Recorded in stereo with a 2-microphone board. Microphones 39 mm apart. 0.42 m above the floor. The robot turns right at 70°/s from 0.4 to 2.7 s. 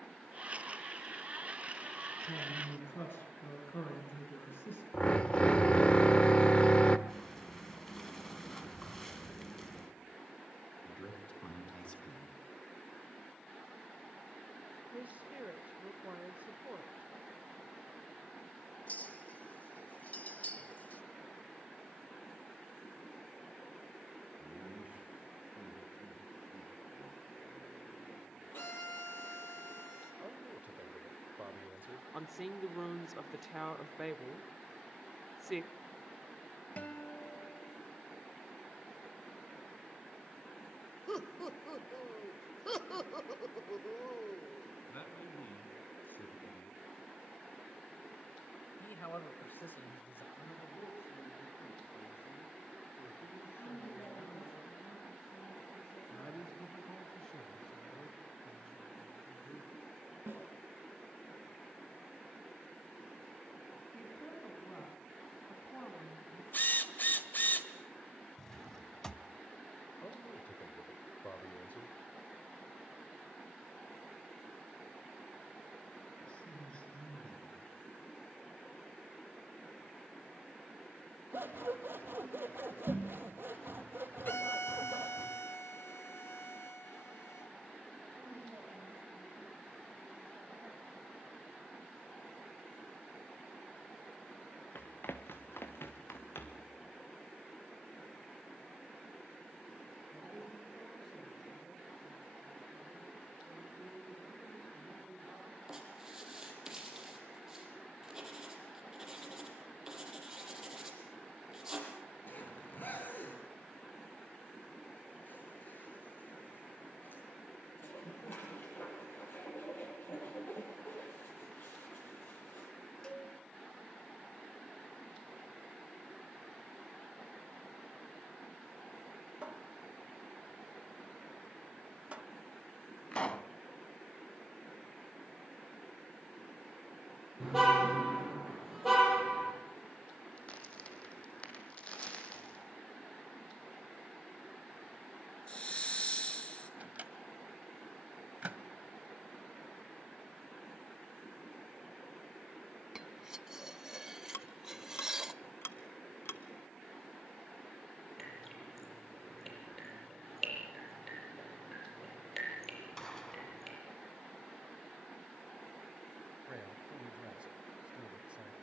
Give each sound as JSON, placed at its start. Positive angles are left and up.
{"t": 2.2, "sound": "a woman speaking", "azimuth_deg": 85, "distance_m": 6.0}
{"t": 4.9, "sound": "a drill", "side_deg": 30, "distance_m": 1.2}
{"t": 7.1, "sound": "breathing", "side_deg": 10, "distance_m": 4.5}
{"t": 10.8, "sound": "a man speaking", "side_deg": 30, "distance_m": 4.5}
{"t": 14.9, "sound": "a woman speaking", "side_deg": -45, "distance_m": 1.0}
{"t": 18.9, "sound": "a clink", "side_deg": 40, "distance_m": 1.5}
{"t": 24.4, "sound": "laughter", "side_deg": -35, "distance_m": 4.0}
{"t": 28.5, "sound": "a violin", "side_deg": 55, "distance_m": 5.5}
{"t": 30.2, "sound": "a man speaking", "side_deg": -45, "distance_m": 1.5}
{"t": 32.1, "sound": "a woman speaking", "side_deg": -5, "distance_m": 0.7}
{"t": 36.8, "sound": "a guitar", "side_deg": 40, "distance_m": 0.9}
{"t": 41.1, "sound": "laughter", "side_deg": 15, "distance_m": 1.4}
{"t": 44.9, "sound": "a man speaking", "side_deg": 55, "distance_m": 3.5}
{"t": 48.8, "sound": "a man speaking", "side_deg": 55, "distance_m": 1.7}
{"t": 50.4, "sound": "a man speaking", "side_deg": 75, "distance_m": 5.0}
{"t": 53.6, "sound": "a woman speaking", "side_deg": 80, "distance_m": 7.0}
{"t": 56.1, "sound": "a man speaking", "side_deg": 20, "distance_m": 4.0}
{"t": 60.3, "sound": "a snare drum", "side_deg": -75, "distance_m": 8.5}
{"t": 63.9, "sound": "a woman speaking", "side_deg": 20, "distance_m": 3.5}
{"t": 66.5, "sound": "a drill", "side_deg": 50, "distance_m": 2.0}
{"t": 68.4, "sound": "a drawer", "side_deg": 15, "distance_m": 1.1}
{"t": 70.0, "sound": "a man speaking", "side_deg": 40, "distance_m": 1.6}
{"t": 76.2, "sound": "a man speaking", "side_deg": 30, "distance_m": 8.5}
{"t": 81.3, "sound": "scissors", "side_deg": -65, "distance_m": 3.0}
{"t": 84.2, "sound": "a violin", "side_deg": 60, "distance_m": 1.5}
{"t": 88.1, "sound": "a woman speaking", "side_deg": -70, "distance_m": 9.5}
{"t": 94.8, "sound": "running footsteps", "side_deg": 60, "distance_m": 2.0}
{"t": 100.1, "sound": "a man speaking", "side_deg": 10, "distance_m": 8.0}
{"t": 105.7, "sound": "writing", "side_deg": -15, "distance_m": 6.0}
{"t": 112.3, "sound": "a zipper", "side_deg": 50, "distance_m": 7.0}
{"t": 117.8, "sound": "dishes clattering", "side_deg": 60, "distance_m": 8.0}
{"t": 123.0, "sound": "a cowbell", "side_deg": 20, "distance_m": 3.5}
{"t": 129.4, "sound": "a cupboard door", "side_deg": -35, "distance_m": 0.9}
{"t": 133.1, "sound": "a pop", "side_deg": 25, "distance_m": 0.6}
{"t": 137.4, "sound": "a car horn", "side_deg": -10, "distance_m": 8.0}
{"t": 140.4, "sound": "a crack", "side_deg": 35, "distance_m": 4.0}
{"t": 145.5, "sound": "a hiss", "side_deg": 30, "distance_m": 1.7}
{"t": 146.8, "sound": "a microwave", "side_deg": -40, "distance_m": 1.6}
{"t": 152.9, "sound": "cutlery clinking", "side_deg": -15, "distance_m": 0.7}
{"t": 154.3, "sound": "ticking", "side_deg": 85, "distance_m": 1.1}
{"t": 158.2, "sound": "dripping", "side_deg": 5, "distance_m": 8.5}
{"t": 163.0, "sound": "a gunshot", "side_deg": 15, "distance_m": 1.4}
{"t": 166.5, "sound": "a man speaking", "side_deg": -30, "distance_m": 2.0}